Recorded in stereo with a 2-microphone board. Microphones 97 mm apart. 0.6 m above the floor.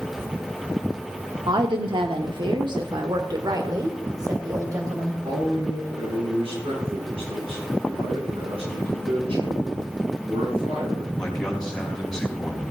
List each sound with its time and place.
1.5 s a woman speaking: 50° right (ahead or behind), 0.9 m; by 5.1 s 35° right (ahead or behind), 2.5 m
5.2 s a man speaking: 75° right (ahead or behind), 7.5 m
11.2 s a man speaking: 5° left (ahead or behind), 5.5 m